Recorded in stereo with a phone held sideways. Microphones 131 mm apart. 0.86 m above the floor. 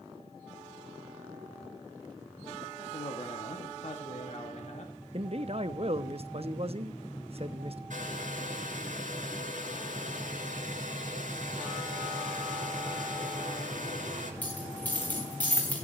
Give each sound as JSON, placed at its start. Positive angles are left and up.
{"t": 2.8, "sound": "a man speaking", "side_deg": 60, "distance_m": 1.8}
{"t": 5.1, "sound": "a man speaking", "side_deg": -50, "distance_m": 0.8}
{"t": 7.9, "sound": "a hair dryer", "side_deg": -70, "distance_m": 2.5}
{"t": 14.4, "sound": "a dropped coin", "side_deg": 10, "distance_m": 6.0}